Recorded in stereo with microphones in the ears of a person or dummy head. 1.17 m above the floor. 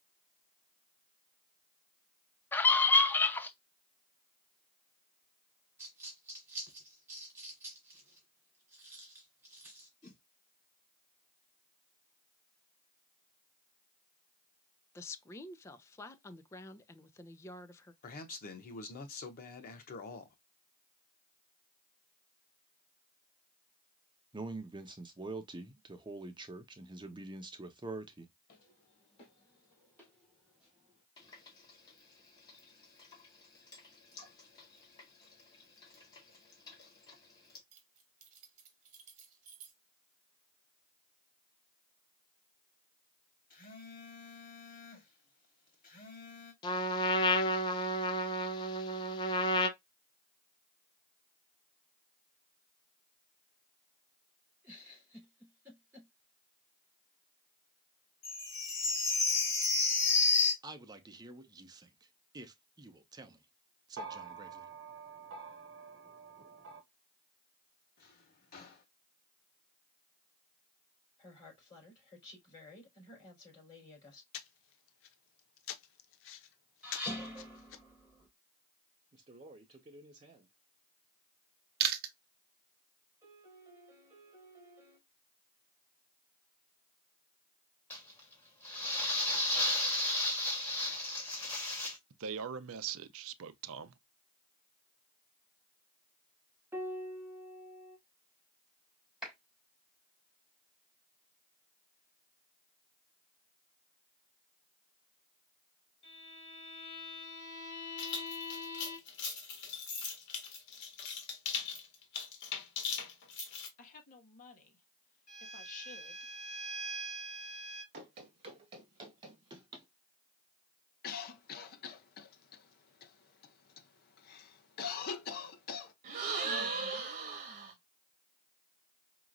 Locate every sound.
2.5 s a scream: 15° left (ahead or behind), 0.5 m
5.8 s a dropped coin: 15° right (ahead or behind), 1.8 m
10.0 s a whoosh: 30° left (ahead or behind), 3.5 m
14.9 s a woman speaking: 15° left (ahead or behind), 0.6 m
18.0 s a man speaking: 45° left (ahead or behind), 0.8 m
24.3 s a man speaking: 20° right (ahead or behind), 0.6 m
28.5 s footsteps: 50° left (ahead or behind), 2 m; by 31.0 s 5° right (ahead or behind), 3.5 m
31.2 s a running tap: 20° left (ahead or behind), 1.9 m
37.7 s keys jangling: 40° right (ahead or behind), 1.3 m
43.5 s a phone buzzing: 45° left (ahead or behind), 1.4 m
46.6 s a trumpet: 25° left (ahead or behind), 0.7 m
54.6 s a giggle: 10° right (ahead or behind), 3 m
58.2 s a chime: 40° left (ahead or behind), 2.5 m
60.6 s a man speaking: 20° right (ahead or behind), 0.8 m
64.0 s a bell: 65° right (ahead or behind), 1.1 m
68.0 s a drawer: 50° left (ahead or behind), 1.5 m
71.2 s a woman speaking: 20° left (ahead or behind), 3.5 m
74.3 s breathing: 65° left (ahead or behind), 0.7 m
76.8 s dishes clattering: 5° right (ahead or behind), 3.5 m
79.1 s a man speaking: 30° right (ahead or behind), 0.8 m
81.8 s chewing: 50° right (ahead or behind), 0.8 m
83.2 s a piano: 15° right (ahead or behind), 1.9 m
87.9 s crumpling: 10° left (ahead or behind), 2.0 m
92.1 s a man speaking: 75° right (ahead or behind), 0.6 m
96.7 s a piano: 10° right (ahead or behind), 1.0 m
99.2 s a clap: 5° right (ahead or behind), 3 m
106.0 s a violin: 30° left (ahead or behind), 3 m
108.0 s keys jangling: 60° left (ahead or behind), 1.6 m
113.8 s a woman speaking: 45° left (ahead or behind), 1.5 m
115.3 s a violin: 45° left (ahead or behind), 2.5 m
117.9 s running footsteps: 35° right (ahead or behind), 1.3 m; by 119.9 s 20° right (ahead or behind), 2.5 m
121.0 s a cough: 50° left (ahead or behind), 1.1 m
126.0 s a gasp: 45° right (ahead or behind), 1.2 m